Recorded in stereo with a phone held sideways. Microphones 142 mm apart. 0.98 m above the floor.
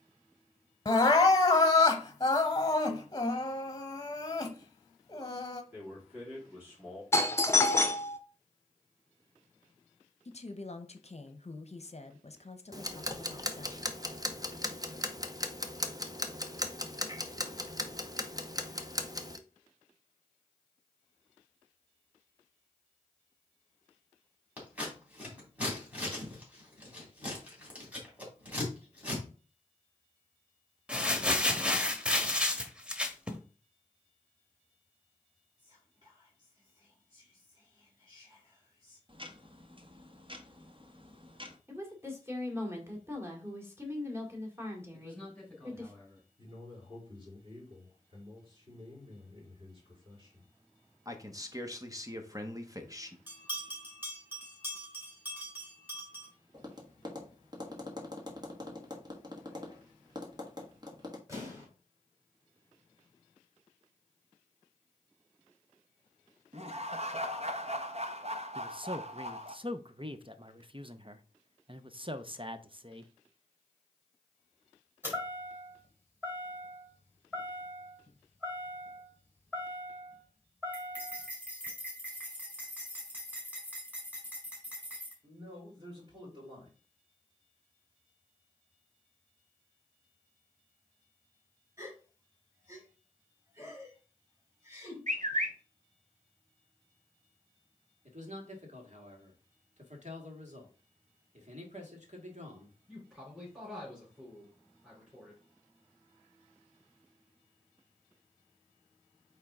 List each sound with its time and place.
0.8 s crying: 30° left (ahead or behind), 1.0 m
5.7 s a man speaking: 15° right (ahead or behind), 2.5 m
7.1 s a doorbell: 20° left (ahead or behind), 0.7 m
10.2 s a woman speaking: 50° left (ahead or behind), 0.8 m
12.7 s ticking: 25° right (ahead or behind), 0.7 m
24.6 s scissors: 10° right (ahead or behind), 3 m
30.9 s crumpling: 5° right (ahead or behind), 1.1 m
35.6 s whispering: 30° right (ahead or behind), 2.5 m
39.1 s ticking: 40° right (ahead or behind), 0.8 m
41.7 s a woman speaking: 20° right (ahead or behind), 2 m
44.9 s a man speaking: 10° left (ahead or behind), 4 m
46.4 s a man speaking: 40° right (ahead or behind), 4.5 m
51.0 s a man speaking: 25° right (ahead or behind), 1.0 m
53.3 s a bell: 15° right (ahead or behind), 2.5 m
56.5 s tapping: 30° right (ahead or behind), 1.4 m
61.3 s an explosion: 25° right (ahead or behind), 3.5 m
66.5 s laughter: 50° right (ahead or behind), 0.9 m
68.5 s a man speaking: 40° right (ahead or behind), 0.6 m
75.0 s a chime: 15° right (ahead or behind), 3.5 m
80.7 s cutlery clinking: 10° right (ahead or behind), 4.5 m
85.2 s a man speaking: 35° right (ahead or behind), 4.5 m
91.8 s a gasp: 20° right (ahead or behind), 4.5 m
95.1 s a bird: 60° right (ahead or behind), 1.2 m
98.0 s a man speaking: 55° right (ahead or behind), 2 m
102.9 s a man speaking: 5° right (ahead or behind), 3.5 m